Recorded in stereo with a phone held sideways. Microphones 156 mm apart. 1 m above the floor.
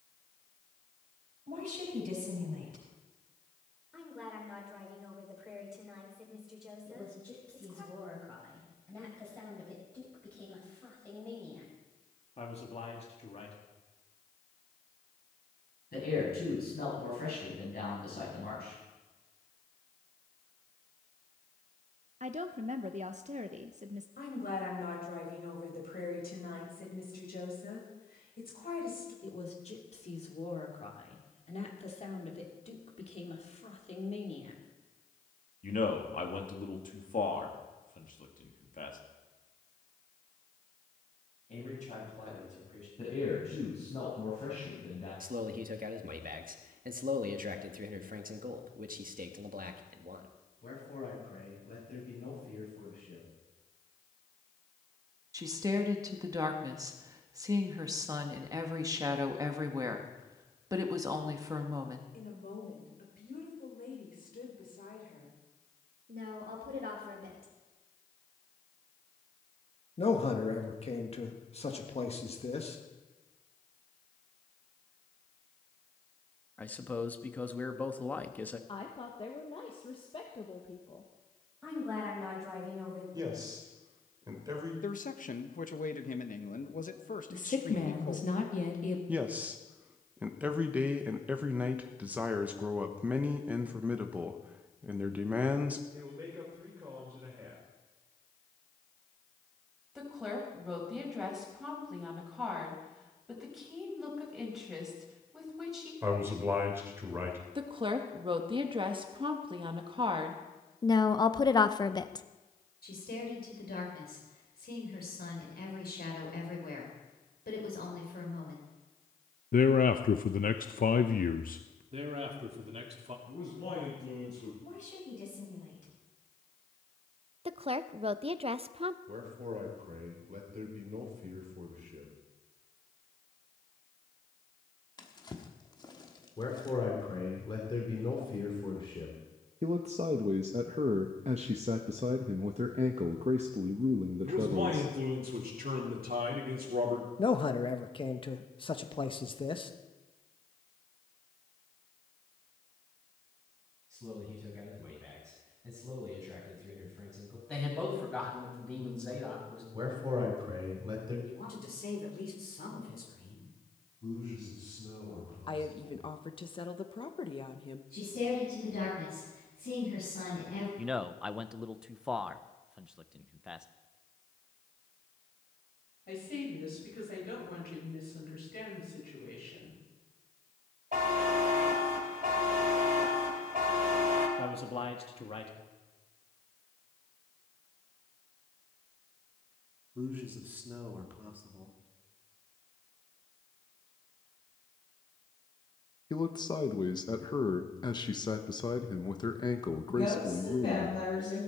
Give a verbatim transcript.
Why should he dissimulate? I'm glad I'm not driving over the prairie tonight, said Mister Joseph. It was Gypsy's war cry, and at the sound of it, Duke became a frothing maniac. I was obliged to write. The air, too, smelled more freshly than down beside the marsh. I don't remember the austerity, said Mister I'm glad I'm not driving over the prairie tonight, said Mister Joseph. It's quite a... St it was Gypsy's war cry, and at the sound of it, Duke became a frothing maniac. You know, I went a little too far, Finchlichten confessed. Avery chimed politely to appreciate the air, too, smelt more freshly than that. Slowly he took out his money bags, and slowly attracted three hundred francs in gold, which he staked on the black and won. Wherefore, I pray, let there be no fear for a ship. She stared into the darkness, seeing her son in every shadow everywhere, but it was only for a moment. In a moment, a beautiful lady stood beside her. No, I'll put it off for a bit. No hunter ever came to such a place as this. I suppose because we're both alike, is it? I thought they were nice, respectable people. I'm glad I'm not driving over the... Yes. And every... The reception which awaited him in England was at first the sick man cold. Was not yet able... Yes. And every day and every night desires grow up many and formidable, and their demands... They will make up three columns and a half. The clerk wrote the address promptly on a card, but the keen look of interest with which he... I was obliged to write. The clerk wrote the address promptly on a card. No, I'll put it off for a bit. She stared into the darkness, seeing her son in every shadow everywhere, but it was only for a moment. Thereafter for the next five years. Thereafter for the next five... It was my influence who... Why should he dissimulate? The clerk wrote the address promptly. Wherefore I pray, let there be no fear for the ship. Wherefore I pray, let there be no fear for the ship. He looked sideways at her as she sat beside him with her ankle gracefully ruling the trebles. It was my influence which turned the tide against Robert. No hunter ever came to such a place as this. Slowly he took out his money bags, and slowly attracted three hundred francs in gold. They had both forgotten that the demon Zadok was... Wherefore I pray, let there... He wanted to save at least some of his reign. Rouges and snow. I have even offered to settle the property on him. She stared into the darkness, seeing her son in every... You know, I went a little too far, Finchlichten confessed. I say this because I don't want you to misunderstand the situation. I was obliged to write. Rouges of snow are possible. He looked sideways at her as she sat beside him with her ankle gracefully ruling.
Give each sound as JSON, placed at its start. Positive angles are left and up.
{"t": 1.5, "sound": "a woman speaking", "side_deg": -60, "distance_m": 4.5}
{"t": 3.9, "sound": "a woman speaking", "side_deg": -5, "distance_m": 4.5}
{"t": 6.8, "sound": "a woman speaking", "side_deg": 10, "distance_m": 5.5}
{"t": 12.4, "sound": "a man speaking", "side_deg": 45, "distance_m": 2.0}
{"t": 15.9, "sound": "a man speaking", "side_deg": 85, "distance_m": 8.0}
{"t": 22.2, "sound": "a woman speaking", "side_deg": -50, "distance_m": 0.6}
{"t": 24.2, "sound": "a woman speaking", "side_deg": 80, "distance_m": 4.5}
{"t": 29.2, "sound": "a woman speaking", "side_deg": 45, "distance_m": 2.5}
{"t": 35.6, "sound": "a man speaking", "side_deg": 60, "distance_m": 2.0}
{"t": 41.5, "sound": "a man speaking", "side_deg": 55, "distance_m": 8.5}
{"t": 43.0, "sound": "a man speaking", "side_deg": 45, "distance_m": 5.5}
{"t": 45.2, "sound": "a man speaking", "side_deg": -65, "distance_m": 1.4}
{"t": 50.6, "sound": "a man speaking", "side_deg": 75, "distance_m": 7.5}
{"t": 55.3, "sound": "a woman speaking", "side_deg": -20, "distance_m": 1.5}
{"t": 62.1, "sound": "a woman speaking", "side_deg": 70, "distance_m": 4.0}
{"t": 66.1, "sound": "a woman speaking", "side_deg": -75, "distance_m": 3.0}
{"t": 70.0, "sound": "a man speaking", "side_deg": 40, "distance_m": 1.7}
{"t": 76.6, "sound": "a man speaking", "side_deg": 10, "distance_m": 1.0}
{"t": 78.7, "sound": "a woman speaking", "side_deg": 35, "distance_m": 1.2}
{"t": 81.6, "sound": "a woman speaking", "side_deg": 0, "distance_m": 5.5}
{"t": 83.1, "sound": "a man speaking", "side_deg": -25, "distance_m": 3.5}
{"t": 84.8, "sound": "a man speaking", "side_deg": 60, "distance_m": 1.1}
{"t": 87.3, "sound": "a woman speaking", "side_deg": 55, "distance_m": 1.9}
{"t": 89.1, "sound": "a man speaking", "side_deg": -10, "distance_m": 1.0}
{"t": 95.9, "sound": "a man speaking", "side_deg": -20, "distance_m": 4.0}
{"t": 100.0, "sound": "a woman speaking", "side_deg": -5, "distance_m": 5.0}
{"t": 106.0, "sound": "a man speaking", "side_deg": -15, "distance_m": 3.0}
{"t": 107.5, "sound": "a woman speaking", "side_deg": -35, "distance_m": 1.5}
{"t": 110.8, "sound": "a woman speaking", "side_deg": 25, "distance_m": 0.7}
{"t": 112.8, "sound": "a woman speaking", "side_deg": 85, "distance_m": 3.5}
{"t": 119.5, "sound": "a man speaking", "side_deg": 65, "distance_m": 0.5}
{"t": 121.9, "sound": "a man speaking", "side_deg": -45, "distance_m": 2.0}
{"t": 123.3, "sound": "a man speaking", "side_deg": 50, "distance_m": 8.0}
{"t": 124.6, "sound": "a woman speaking", "side_deg": 55, "distance_m": 6.5}
{"t": 127.5, "sound": "a woman speaking", "side_deg": -40, "distance_m": 0.5}
{"t": 129.1, "sound": "a man speaking", "side_deg": -55, "distance_m": 3.0}
{"t": 135.0, "sound": "a drawer", "side_deg": 25, "distance_m": 1.3}
{"t": 136.4, "sound": "a man speaking", "side_deg": 30, "distance_m": 2.5}
{"t": 139.6, "sound": "a man speaking", "side_deg": -45, "distance_m": 0.7}
{"t": 144.2, "sound": "a man speaking", "side_deg": -80, "distance_m": 2.0}
{"t": 147.2, "sound": "a man speaking", "side_deg": 35, "distance_m": 1.0}
{"t": 153.9, "sound": "a man speaking", "side_deg": -15, "distance_m": 5.0}
{"t": 157.5, "sound": "a man speaking", "side_deg": 5, "distance_m": 6.0}
{"t": 159.7, "sound": "a man speaking", "side_deg": -30, "distance_m": 3.5}
{"t": 161.3, "sound": "a woman speaking", "side_deg": 75, "distance_m": 4.0}
{"t": 164.0, "sound": "a man speaking", "side_deg": 40, "distance_m": 8.0}
{"t": 165.5, "sound": "a woman speaking", "side_deg": 35, "distance_m": 0.9}
{"t": 167.9, "sound": "a woman speaking", "side_deg": 75, "distance_m": 9.5}
{"t": 170.8, "sound": "a man speaking", "side_deg": -5, "distance_m": 0.6}
{"t": 176.1, "sound": "a woman speaking", "side_deg": 80, "distance_m": 5.5}
{"t": 180.9, "sound": "a buzzer", "side_deg": -60, "distance_m": 2.0}
{"t": 184.4, "sound": "a man speaking", "side_deg": 40, "distance_m": 1.5}
{"t": 189.9, "sound": "a man speaking", "side_deg": -10, "distance_m": 2.0}
{"t": 196.1, "sound": "a man speaking", "side_deg": 30, "distance_m": 1.1}
{"t": 199.9, "sound": "a woman speaking", "side_deg": 50, "distance_m": 8.5}